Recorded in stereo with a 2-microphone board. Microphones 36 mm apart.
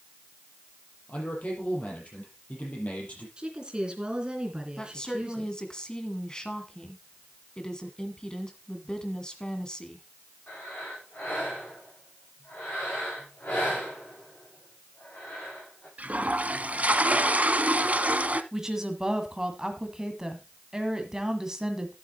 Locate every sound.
1.1 s a man speaking: 45° left (ahead or behind), 6 m
3.4 s a woman speaking: 25° right (ahead or behind), 3 m
4.8 s a woman speaking: 20° left (ahead or behind), 1.7 m
10.5 s breathing: 60° left (ahead or behind), 6.5 m
16.0 s a toilet flushing: 45° right (ahead or behind), 0.6 m
18.5 s a woman speaking: 15° right (ahead or behind), 1.6 m